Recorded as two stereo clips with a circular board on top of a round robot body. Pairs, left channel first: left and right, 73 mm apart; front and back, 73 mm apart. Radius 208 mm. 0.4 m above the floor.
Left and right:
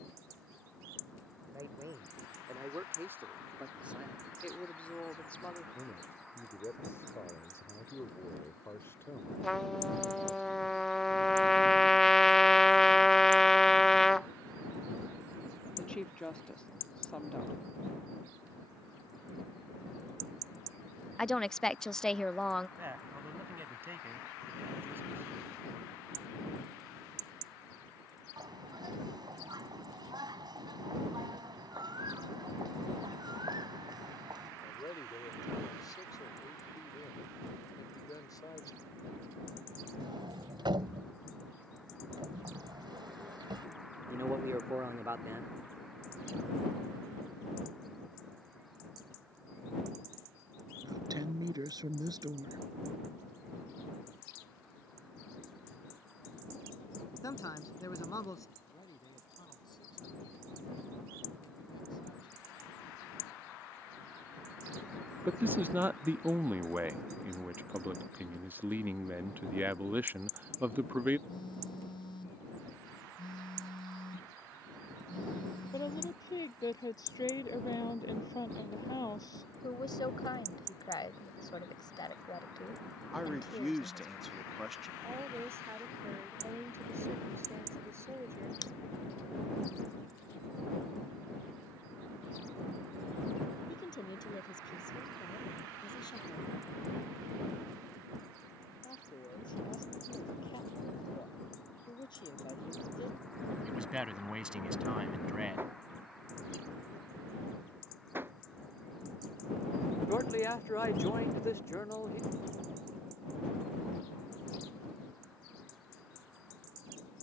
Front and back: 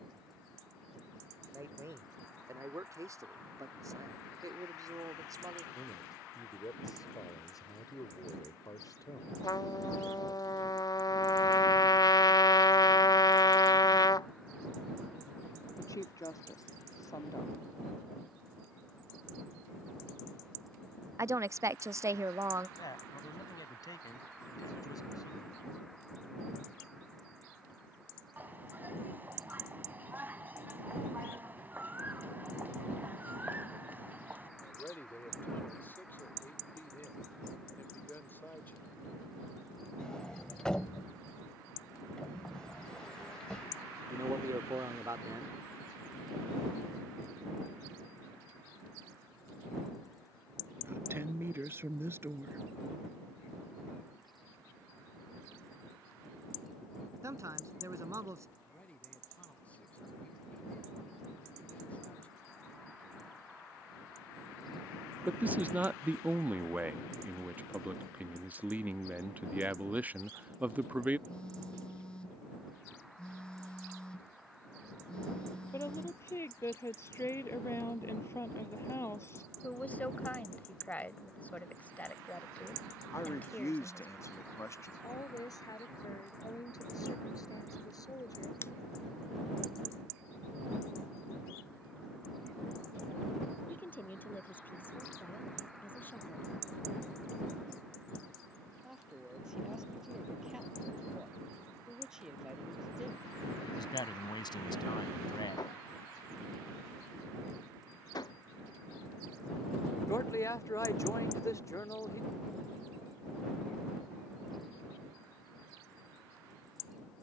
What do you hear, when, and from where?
1.5 s a man speaking: 130° right; by 4.3 s 170° right
4.4 s a woman speaking: 160° left
5.8 s a man speaking: 35° left
9.4 s a trumpet: 5° left
15.8 s a woman speaking: 15° left
21.2 s a woman speaking: 170° left
22.8 s a man speaking: 30° right
28.4 s a bird: 115° right
34.6 s a man speaking: 60° left
40.0 s a sliding door: 80° right
44.1 s a man speaking: 140° right
50.8 s a woman speaking: 120° right
57.2 s a man speaking: 130° left
58.6 s a man speaking: 70° left
65.2 s a man speaking: 130° right
71.3 s a phone buzzing: 80° left
75.7 s a woman speaking: 55° left
79.6 s a woman speaking: 70° left
83.1 s a man speaking: 5° right
85.0 s a woman speaking: 35° right
88.6 s scissors: 55° left
93.7 s a woman speaking: 65° left
98.8 s a man speaking: 100° left
103.7 s a man speaking: 10° right
105.6 s hammering: 30° right
110.1 s a man speaking: 40° left